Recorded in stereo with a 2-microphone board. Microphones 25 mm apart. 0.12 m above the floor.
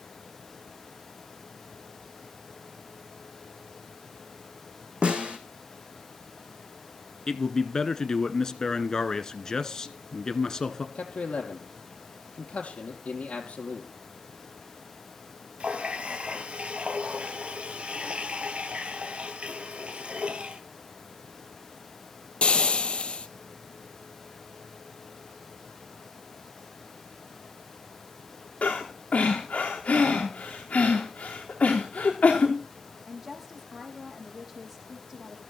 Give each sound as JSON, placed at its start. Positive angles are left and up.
{"t": 5.0, "sound": "a snare drum", "side_deg": -55, "distance_m": 2.5}
{"t": 7.3, "sound": "a man speaking", "side_deg": 25, "distance_m": 1.3}
{"t": 10.9, "sound": "a man speaking", "side_deg": 65, "distance_m": 2.5}
{"t": 15.6, "sound": "a running tap", "side_deg": -50, "distance_m": 1.7}
{"t": 22.4, "sound": "frying", "side_deg": 45, "distance_m": 1.4}
{"t": 28.6, "sound": "breathing", "side_deg": 60, "distance_m": 4.5}
{"t": 33.1, "sound": "a woman speaking", "side_deg": -20, "distance_m": 4.5}